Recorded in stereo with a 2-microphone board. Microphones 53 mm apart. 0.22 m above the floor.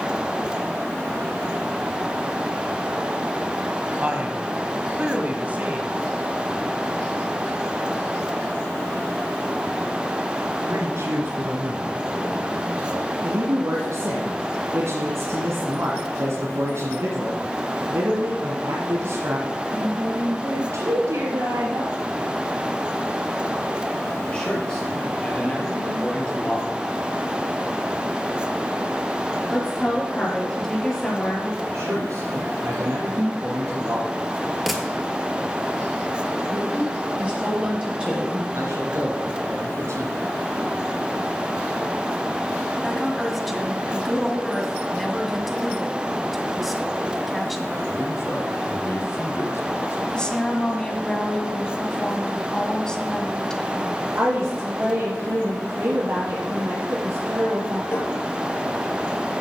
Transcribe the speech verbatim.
I am clearly deceived. Green cheers for the moon. The Hebrew word for sin, which means to miss the mark just before each individual, literally and aptly described. Sure, and everything according to law. Let's tell the crowd to take you somewhere. Sure, I've done everything according to law. He's told them to chill. I shall go. Back on Earth, Jim, the good old Earth never meant to leave it until he started catching it. The ceremony of burial was performed almost in the I used to play and feel about it when I couldn't spoil that.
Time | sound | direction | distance
4.0 | a man speaking | 30° right (ahead or behind) | 1.2 m
10.7 | a man speaking | 55° right (ahead or behind) | 3 m
13.2 | a man speaking | 55° right (ahead or behind) | 2.0 m
19.5 | a woman speaking | 65° right (ahead or behind) | 3.5 m
24.2 | a man speaking | 15° left (ahead or behind) | 5.5 m
29.5 | a woman speaking | 10° left (ahead or behind) | 5 m
31.6 | a man speaking | 55° right (ahead or behind) | 5 m
34.7 | a gunshot | centre (ahead or behind) | 1.5 m
36.4 | a woman speaking | 20° right (ahead or behind) | 5 m
38.5 | a man speaking | 60° right (ahead or behind) | 4 m
42.8 | a woman speaking | centre (ahead or behind) | 2.0 m
47.9 | a man speaking | 55° left (ahead or behind) | 2.5 m
50.1 | a woman speaking | 15° left (ahead or behind) | 1.8 m
54.2 | a woman speaking | 45° right (ahead or behind) | 6 m
57.9 | dishes clattering | 45° left (ahead or behind) | 3.5 m